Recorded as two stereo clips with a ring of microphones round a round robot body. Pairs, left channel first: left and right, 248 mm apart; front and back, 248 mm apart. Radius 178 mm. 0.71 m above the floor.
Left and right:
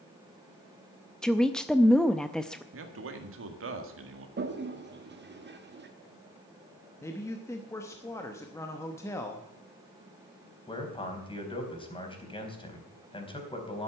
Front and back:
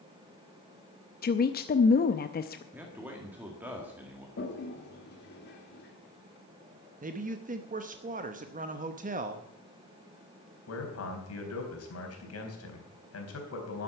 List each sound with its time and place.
1.2 s a woman speaking: 5° left, 0.6 m
2.7 s a man speaking: 95° right, 1.8 m
4.4 s a toilet flushing: 50° right, 1.5 m
7.0 s a man speaking: 160° left, 0.9 m
10.7 s a man speaking: 20° left, 4 m